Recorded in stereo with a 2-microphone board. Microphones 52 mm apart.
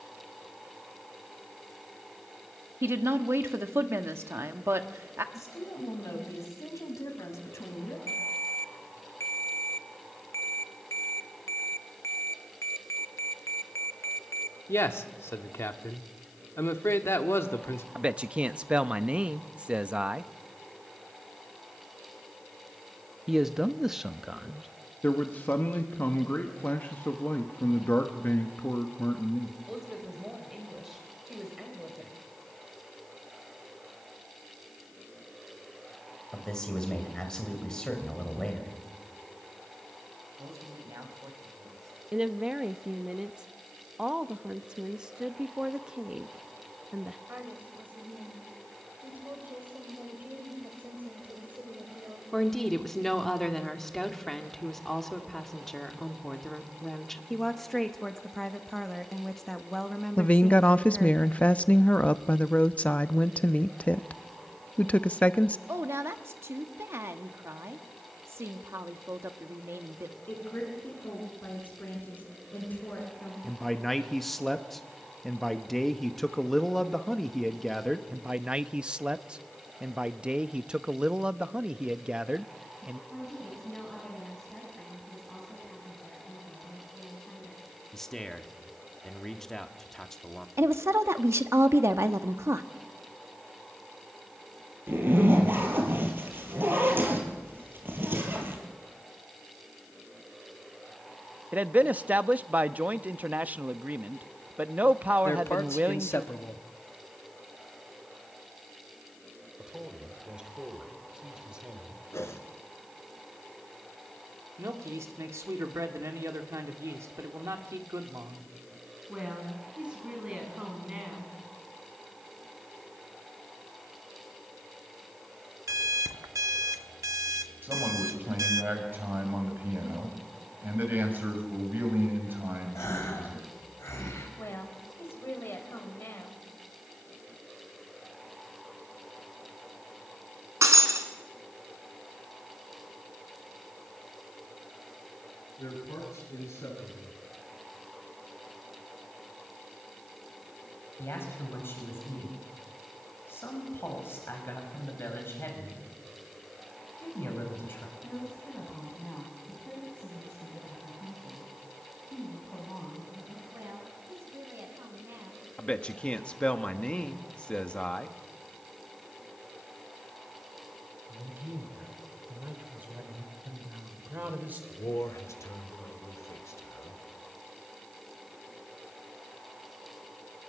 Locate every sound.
2.8 s a woman speaking: 55° right (ahead or behind), 1.3 m
5.3 s a woman speaking: 75° left (ahead or behind), 5.5 m
8.1 s a ringtone: 60° left (ahead or behind), 0.6 m
14.7 s a man speaking: 55° left (ahead or behind), 1.5 m
17.9 s a man speaking: 20° right (ahead or behind), 0.6 m
23.3 s a man speaking: 10° right (ahead or behind), 0.7 m
25.0 s a man speaking: 35° left (ahead or behind), 1.2 m
29.7 s a woman speaking: 5° right (ahead or behind), 3 m
36.3 s a man speaking: 15° left (ahead or behind), 3.5 m
40.4 s a man speaking: 80° right, 5 m
42.1 s a woman speaking: 15° right (ahead or behind), 0.8 m
47.3 s a woman speaking: 35° right (ahead or behind), 4 m
52.3 s a woman speaking: 5° left (ahead or behind), 2.0 m
57.3 s a woman speaking: 5° left (ahead or behind), 1.1 m
60.2 s a woman speaking: 25° left (ahead or behind), 0.7 m
65.7 s a woman speaking: 55° right (ahead or behind), 1.3 m
70.3 s a woman speaking: 35° left (ahead or behind), 7.5 m
73.4 s a man speaking: 5° left (ahead or behind), 1.1 m
78.1 s a man speaking: 20° right (ahead or behind), 0.6 m
83.1 s a woman speaking: 10° left (ahead or behind), 5.5 m
87.9 s a man speaking: 10° left (ahead or behind), 1.5 m
90.6 s a woman speaking: 60° right (ahead or behind), 1.0 m
94.9 s a zipper: 45° right (ahead or behind), 3.5 m
101.5 s a man speaking: 30° right (ahead or behind), 0.6 m
105.2 s a man speaking: 55° left (ahead or behind), 1.2 m
109.6 s a man speaking: 15° right (ahead or behind), 3 m
112.1 s a whoosh: 60° left (ahead or behind), 2.5 m
114.6 s a man speaking: 65° right (ahead or behind), 2 m
119.1 s a woman speaking: 20° right (ahead or behind), 6.5 m
125.7 s an alarm clock: 80° right, 0.8 m
127.6 s a man speaking: 40° right (ahead or behind), 5 m
132.8 s a gasp: 70° left (ahead or behind), 5 m
134.4 s a woman speaking: 50° left (ahead or behind), 4 m
140.6 s breaking glass: 65° right (ahead or behind), 3.5 m
145.6 s a man speaking: 70° left (ahead or behind), 8 m
151.0 s a man speaking: 45° left (ahead or behind), 5.5 m
158.0 s a woman speaking: 20° left (ahead or behind), 5 m
163.5 s a woman speaking: 55° right (ahead or behind), 6.5 m
165.6 s a man speaking: 20° left (ahead or behind), 1.3 m
171.1 s a man speaking: 35° right (ahead or behind), 3.5 m
174.7 s a man speaking: 70° left (ahead or behind), 3 m